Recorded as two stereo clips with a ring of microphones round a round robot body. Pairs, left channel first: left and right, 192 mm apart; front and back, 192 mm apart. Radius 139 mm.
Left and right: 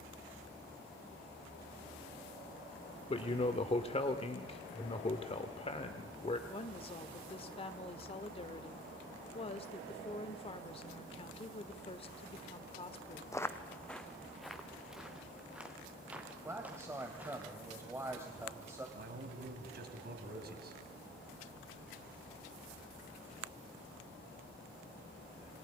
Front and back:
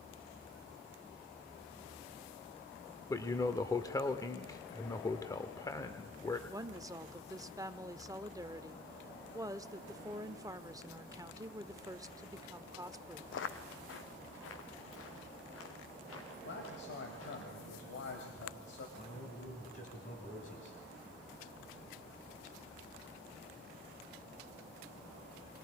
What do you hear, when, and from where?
3.1 s a man speaking: 60° left, 1.0 m
6.5 s a woman speaking: 120° left, 0.9 m
13.3 s footsteps: 15° left, 1.3 m; by 17.4 s 10° right, 6 m
16.4 s a man speaking: 15° right, 2 m
19.0 s a man speaking: 60° right, 2.5 m